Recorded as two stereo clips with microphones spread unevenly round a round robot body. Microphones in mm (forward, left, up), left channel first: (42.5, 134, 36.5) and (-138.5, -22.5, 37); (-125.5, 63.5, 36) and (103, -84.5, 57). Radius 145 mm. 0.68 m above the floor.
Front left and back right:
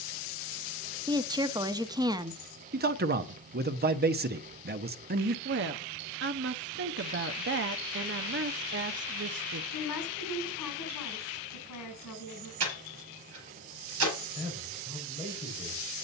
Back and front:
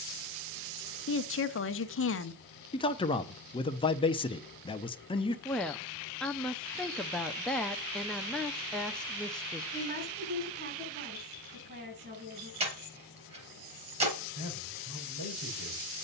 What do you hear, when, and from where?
1.1 s a woman speaking: 150° left, 0.9 m
2.7 s a man speaking: 155° right, 0.8 m
5.5 s a woman speaking: 130° right, 0.7 m
9.7 s a woman speaking: 20° left, 5 m
12.6 s breathing: 100° right, 3.5 m
14.3 s a man speaking: 45° right, 3.5 m